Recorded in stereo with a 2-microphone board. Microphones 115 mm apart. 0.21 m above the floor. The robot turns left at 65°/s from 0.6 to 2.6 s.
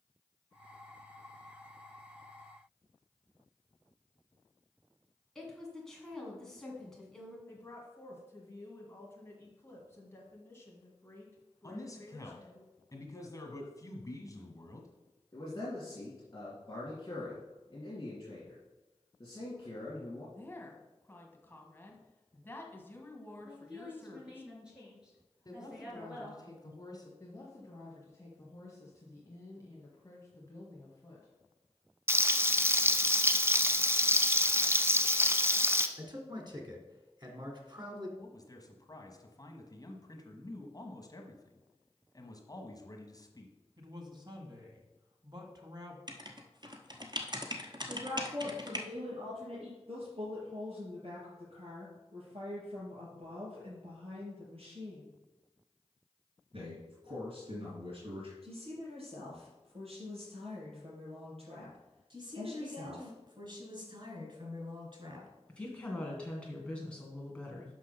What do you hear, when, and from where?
5.3 s a woman speaking: 5° left (ahead or behind), 2 m
7.5 s a woman speaking: 20° left (ahead or behind), 1.8 m
11.6 s a man speaking: 30° left (ahead or behind), 1.7 m
15.3 s a man speaking: 35° left (ahead or behind), 2 m
20.4 s a woman speaking: 20° left (ahead or behind), 1.4 m
23.4 s a woman speaking: 5° right (ahead or behind), 4 m
25.4 s a woman speaking: 35° left (ahead or behind), 1.5 m
27.2 s a woman speaking: 25° left (ahead or behind), 1.7 m
32.1 s frying: 20° right (ahead or behind), 0.7 m
36.0 s a man speaking: 40° right (ahead or behind), 1.7 m
38.2 s a man speaking: 35° left (ahead or behind), 1.2 m
43.8 s a man speaking: 35° right (ahead or behind), 1.5 m
46.1 s writing: 40° right (ahead or behind), 1.0 m
47.9 s a woman speaking: 55° right (ahead or behind), 2.5 m
49.9 s a woman speaking: 55° right (ahead or behind), 4.5 m
56.5 s a man speaking: 50° right (ahead or behind), 3.5 m
58.4 s a woman speaking: 60° right (ahead or behind), 4.5 m
62.1 s a woman speaking: 45° right (ahead or behind), 3 m
65.5 s a woman speaking: 10° left (ahead or behind), 2.5 m